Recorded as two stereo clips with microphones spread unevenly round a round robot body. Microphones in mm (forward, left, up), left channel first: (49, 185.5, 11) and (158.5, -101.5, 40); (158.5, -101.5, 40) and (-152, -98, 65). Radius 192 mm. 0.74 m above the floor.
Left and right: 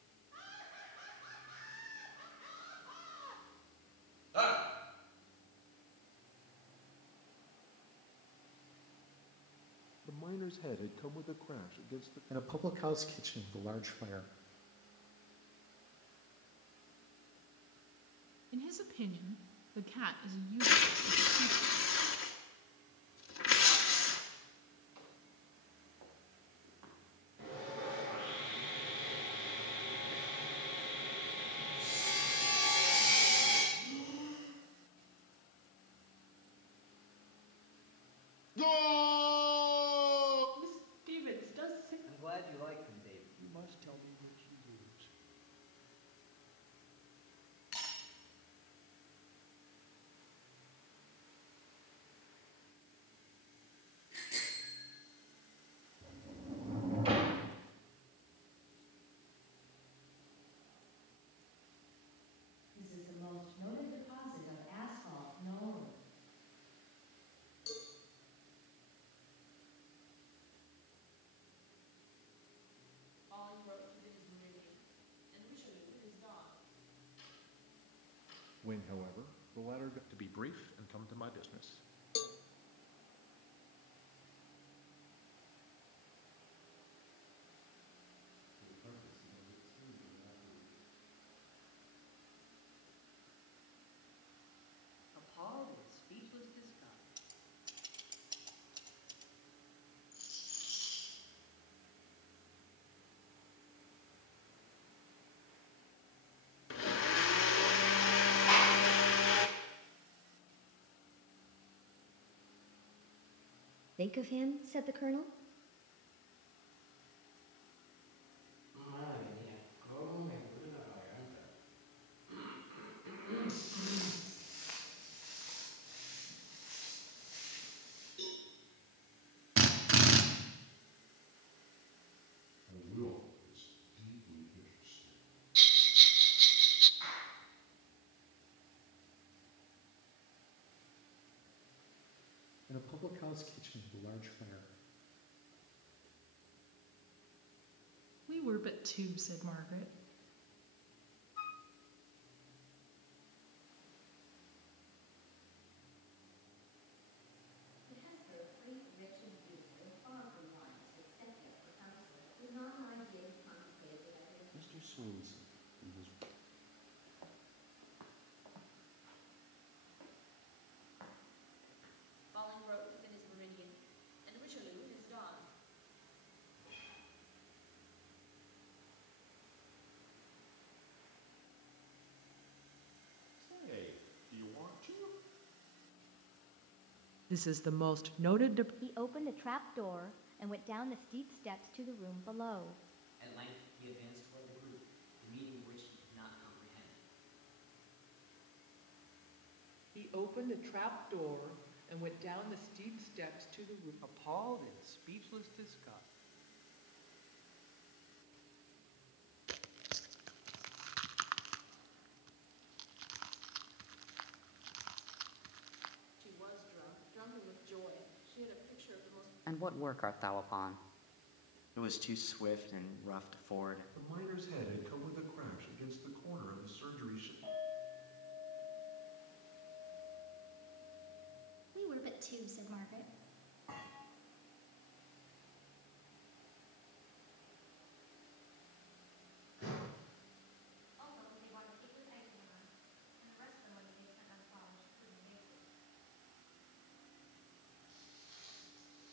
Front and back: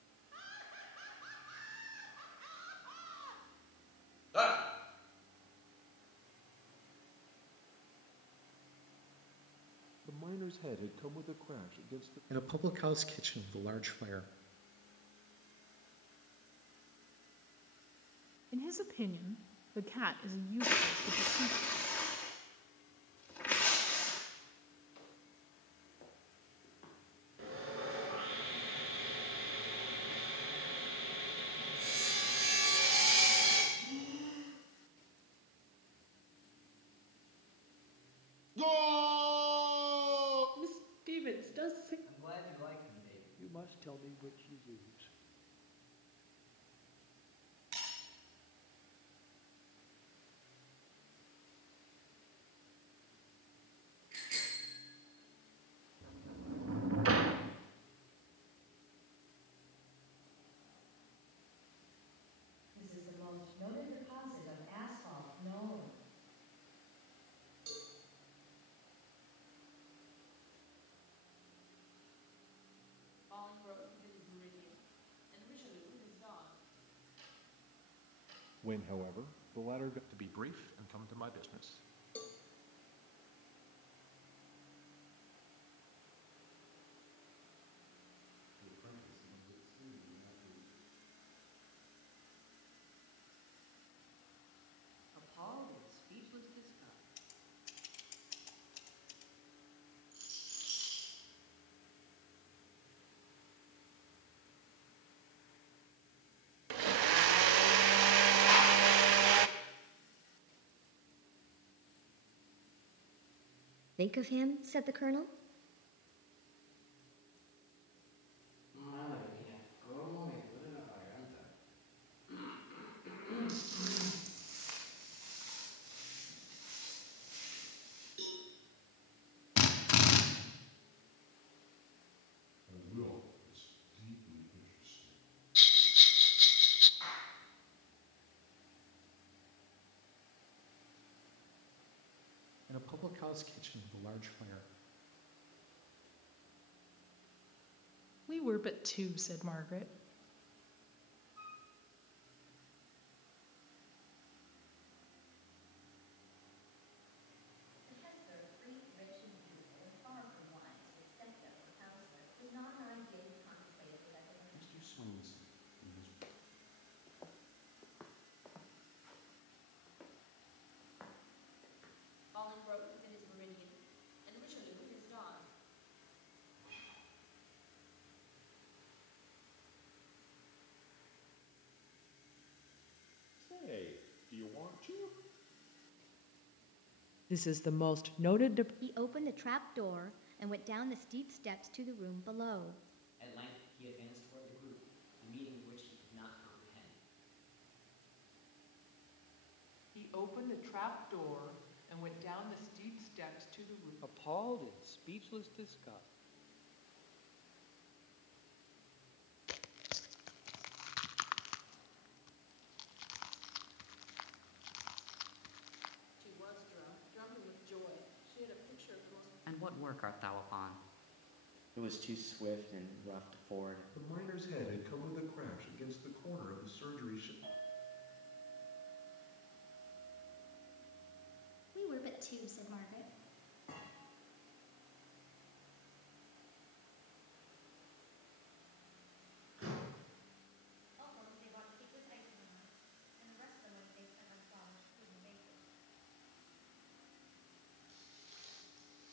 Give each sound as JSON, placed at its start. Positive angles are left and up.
{"t": 0.3, "sound": "laughter", "azimuth_deg": -130, "distance_m": 4.5}
{"t": 4.3, "sound": "a shout", "azimuth_deg": -90, "distance_m": 5.0}
{"t": 10.1, "sound": "a man speaking", "azimuth_deg": 120, "distance_m": 0.7}
{"t": 12.3, "sound": "a man speaking", "azimuth_deg": -150, "distance_m": 0.9}
{"t": 18.5, "sound": "a woman speaking", "azimuth_deg": -95, "distance_m": 0.9}
{"t": 20.6, "sound": "tearing paper", "azimuth_deg": 80, "distance_m": 1.7}
{"t": 24.9, "sound": "footsteps", "azimuth_deg": -55, "distance_m": 6.0}
{"t": 27.4, "sound": "sawing", "azimuth_deg": -130, "distance_m": 4.5}
{"t": 33.7, "sound": "breathing", "azimuth_deg": 175, "distance_m": 5.5}
{"t": 38.6, "sound": "a shout", "azimuth_deg": 120, "distance_m": 1.0}
{"t": 40.6, "sound": "a woman speaking", "azimuth_deg": -115, "distance_m": 1.9}
{"t": 42.1, "sound": "a man speaking", "azimuth_deg": 15, "distance_m": 3.5}
{"t": 43.4, "sound": "a man speaking", "azimuth_deg": -85, "distance_m": 1.5}
{"t": 47.7, "sound": "breaking glass", "azimuth_deg": 170, "distance_m": 7.5}
{"t": 54.1, "sound": "a bicycle bell", "azimuth_deg": -150, "distance_m": 9.5}
{"t": 56.0, "sound": "a sliding door", "azimuth_deg": -145, "distance_m": 1.5}
{"t": 62.8, "sound": "a woman speaking", "azimuth_deg": 170, "distance_m": 3.5}
{"t": 67.7, "sound": "a cowbell", "azimuth_deg": 155, "distance_m": 3.5}
{"t": 73.3, "sound": "a woman speaking", "azimuth_deg": -85, "distance_m": 6.0}
{"t": 77.2, "sound": "ticking", "azimuth_deg": 170, "distance_m": 4.0}
{"t": 78.6, "sound": "a man speaking", "azimuth_deg": -120, "distance_m": 0.6}
{"t": 80.1, "sound": "a man speaking", "azimuth_deg": 150, "distance_m": 0.8}
{"t": 82.2, "sound": "a cowbell", "azimuth_deg": 80, "distance_m": 0.6}
{"t": 88.6, "sound": "a man speaking", "azimuth_deg": -140, "distance_m": 4.0}
{"t": 95.1, "sound": "a man speaking", "azimuth_deg": 145, "distance_m": 2.0}
{"t": 97.2, "sound": "scissors", "azimuth_deg": 5, "distance_m": 1.3}
{"t": 100.1, "sound": "a rattle", "azimuth_deg": 175, "distance_m": 7.5}
{"t": 106.7, "sound": "a blender", "azimuth_deg": 165, "distance_m": 0.7}
{"t": 108.5, "sound": "a gunshot", "azimuth_deg": -160, "distance_m": 7.5}
{"t": 114.0, "sound": "a woman speaking", "azimuth_deg": -130, "distance_m": 0.7}
{"t": 118.7, "sound": "a cough", "azimuth_deg": -60, "distance_m": 7.5}
{"t": 123.5, "sound": "footsteps", "azimuth_deg": 180, "distance_m": 2.0}
{"t": 128.2, "sound": "a cowbell", "azimuth_deg": -135, "distance_m": 7.0}
{"t": 129.6, "sound": "a drill", "azimuth_deg": -20, "distance_m": 1.8}
{"t": 132.7, "sound": "a man speaking", "azimuth_deg": -110, "distance_m": 10.0}
{"t": 135.6, "sound": "a bell", "azimuth_deg": -50, "distance_m": 0.7}
{"t": 137.0, "sound": "a clap", "azimuth_deg": -80, "distance_m": 8.0}
{"t": 142.7, "sound": "a man speaking", "azimuth_deg": 170, "distance_m": 1.1}
{"t": 148.3, "sound": "a woman speaking", "azimuth_deg": -85, "distance_m": 1.3}
{"t": 151.4, "sound": "a flute", "azimuth_deg": 95, "distance_m": 0.8}
{"t": 157.9, "sound": "a woman speaking", "azimuth_deg": 170, "distance_m": 6.5}
{"t": 164.5, "sound": "a man speaking", "azimuth_deg": 0, "distance_m": 1.6}
{"t": 166.2, "sound": "footsteps", "azimuth_deg": -40, "distance_m": 0.7}
{"t": 172.3, "sound": "a woman speaking", "azimuth_deg": -25, "distance_m": 4.5}
{"t": 176.6, "sound": "a guitar", "azimuth_deg": -170, "distance_m": 8.0}
{"t": 183.4, "sound": "a man speaking", "azimuth_deg": -60, "distance_m": 1.5}
{"t": 187.3, "sound": "a woman speaking", "azimuth_deg": -50, "distance_m": 0.6}
{"t": 188.8, "sound": "a woman speaking", "azimuth_deg": -160, "distance_m": 0.6}
{"t": 193.2, "sound": "a man speaking", "azimuth_deg": -70, "distance_m": 7.0}
{"t": 199.9, "sound": "a woman speaking", "azimuth_deg": -5, "distance_m": 2.5}
{"t": 204.0, "sound": "a man speaking", "azimuth_deg": -70, "distance_m": 1.0}
{"t": 209.5, "sound": "tearing paper", "azimuth_deg": -25, "distance_m": 0.5}
{"t": 216.2, "sound": "a woman speaking", "azimuth_deg": -35, "distance_m": 3.0}
{"t": 219.5, "sound": "a man speaking", "azimuth_deg": 35, "distance_m": 1.0}
{"t": 221.8, "sound": "a man speaking", "azimuth_deg": 110, "distance_m": 1.1}
{"t": 223.9, "sound": "a man speaking", "azimuth_deg": -55, "distance_m": 4.0}
{"t": 227.4, "sound": "a clink", "azimuth_deg": -140, "distance_m": 9.5}
{"t": 231.8, "sound": "a woman speaking", "azimuth_deg": -35, "distance_m": 2.5}
{"t": 233.7, "sound": "a thud", "azimuth_deg": -65, "distance_m": 9.0}
{"t": 239.6, "sound": "a door slam", "azimuth_deg": -135, "distance_m": 8.0}
{"t": 241.0, "sound": "a woman speaking", "azimuth_deg": -115, "distance_m": 6.0}
{"t": 247.9, "sound": "footsteps", "azimuth_deg": -110, "distance_m": 6.0}